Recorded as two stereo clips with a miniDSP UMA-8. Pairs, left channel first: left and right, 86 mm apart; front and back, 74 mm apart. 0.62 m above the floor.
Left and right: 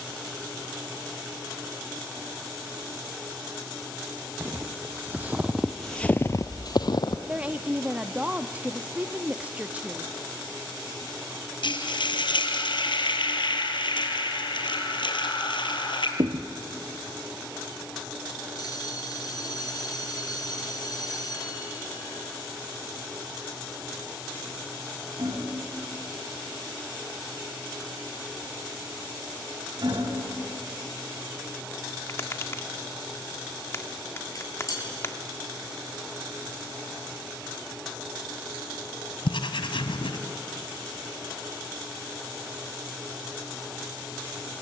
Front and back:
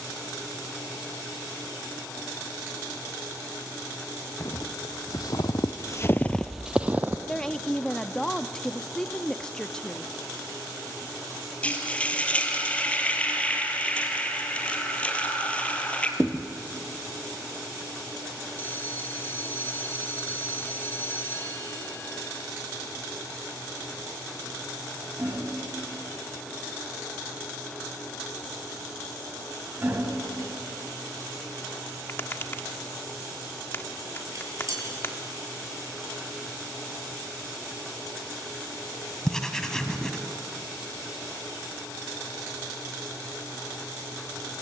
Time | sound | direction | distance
4.4 | footsteps | 30° right | 2.5 m
7.3 | a woman speaking | 65° right | 0.7 m
11.6 | frying | 70° left | 2.5 m
16.2 | a thud | 95° right | 1.2 m
18.6 | a bell | 60° left | 2.5 m
25.2 | hammering | 115° right | 3 m
32.1 | tapping | 45° left | 1.8 m
34.2 | dishes clattering | 140° left | 8 m
39.2 | writing | 80° left | 1.9 m